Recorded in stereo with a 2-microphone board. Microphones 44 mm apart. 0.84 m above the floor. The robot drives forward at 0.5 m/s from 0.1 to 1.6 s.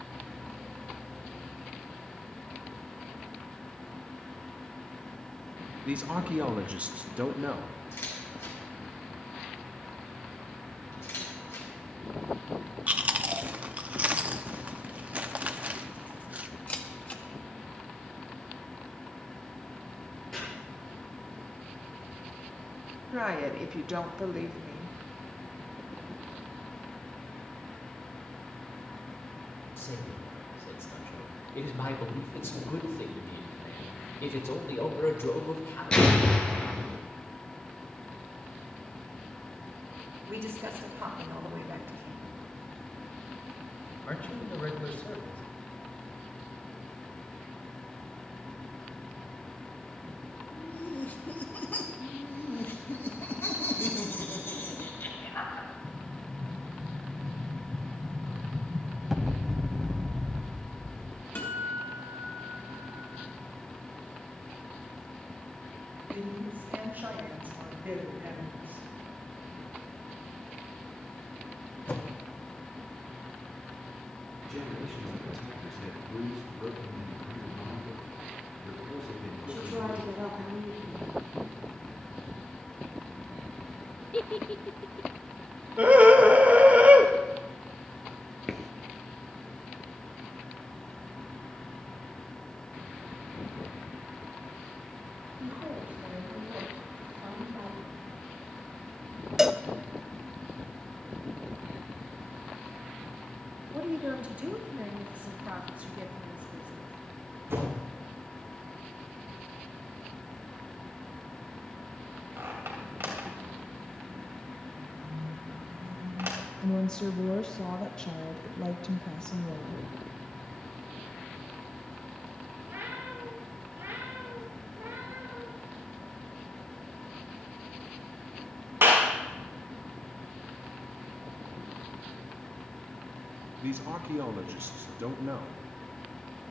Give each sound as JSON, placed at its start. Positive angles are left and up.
{"t": 5.8, "sound": "a man speaking", "side_deg": -35, "distance_m": 0.9}
{"t": 7.9, "sound": "a camera shutter", "side_deg": 80, "distance_m": 4.5}
{"t": 12.9, "sound": "chewing", "side_deg": -35, "distance_m": 0.7}
{"t": 16.7, "sound": "a camera shutter", "side_deg": 40, "distance_m": 1.3}
{"t": 20.3, "sound": "chopping", "side_deg": 5, "distance_m": 8.0}
{"t": 23.1, "sound": "a woman speaking", "side_deg": -20, "distance_m": 1.3}
{"t": 29.8, "sound": "a man speaking", "side_deg": 75, "distance_m": 3.5}
{"t": 35.9, "sound": "an explosion", "side_deg": 20, "distance_m": 3.5}
{"t": 40.3, "sound": "a woman speaking", "side_deg": -80, "distance_m": 3.0}
{"t": 44.1, "sound": "a man speaking", "side_deg": 45, "distance_m": 2.5}
{"t": 50.5, "sound": "laughter", "side_deg": 50, "distance_m": 1.9}
{"t": 52.0, "sound": "laughter", "side_deg": 75, "distance_m": 4.5}
{"t": 55.8, "sound": "an explosion", "side_deg": -5, "distance_m": 0.8}
{"t": 61.4, "sound": "a guitar", "side_deg": 55, "distance_m": 2.5}
{"t": 66.1, "sound": "a woman speaking", "side_deg": -50, "distance_m": 5.0}
{"t": 71.9, "sound": "a whoosh", "side_deg": 45, "distance_m": 1.7}
{"t": 74.5, "sound": "a man speaking", "side_deg": 5, "distance_m": 8.0}
{"t": 79.5, "sound": "a woman speaking", "side_deg": -35, "distance_m": 2.5}
{"t": 84.1, "sound": "a giggle", "side_deg": 30, "distance_m": 0.6}
{"t": 85.8, "sound": "a scream", "side_deg": -40, "distance_m": 2.5}
{"t": 88.5, "sound": "footsteps", "side_deg": 10, "distance_m": 0.8}
{"t": 95.4, "sound": "a woman speaking", "side_deg": -45, "distance_m": 5.0}
{"t": 99.4, "sound": "a cowbell", "side_deg": -10, "distance_m": 0.5}
{"t": 103.7, "sound": "a woman speaking", "side_deg": -40, "distance_m": 1.7}
{"t": 107.5, "sound": "a whoosh", "side_deg": -70, "distance_m": 7.5}
{"t": 112.4, "sound": "a squeak", "side_deg": -80, "distance_m": 2.5}
{"t": 116.6, "sound": "a woman speaking", "side_deg": 20, "distance_m": 0.8}
{"t": 122.7, "sound": "a cat meowing", "side_deg": -75, "distance_m": 3.5}
{"t": 128.8, "sound": "a clap", "side_deg": -65, "distance_m": 6.0}
{"t": 133.6, "sound": "a man speaking", "side_deg": -60, "distance_m": 1.2}